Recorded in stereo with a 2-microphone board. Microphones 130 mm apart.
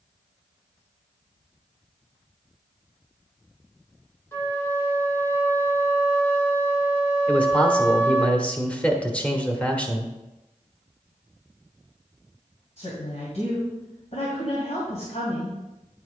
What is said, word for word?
It was possible he might have seen fit to change the fashion. Certainly I do, but I could not help his coming.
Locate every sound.
4.3 s a flute: 15° left (ahead or behind), 1.4 m
7.3 s a man speaking: 10° left (ahead or behind), 1.1 m
12.8 s a woman speaking: 65° left (ahead or behind), 2 m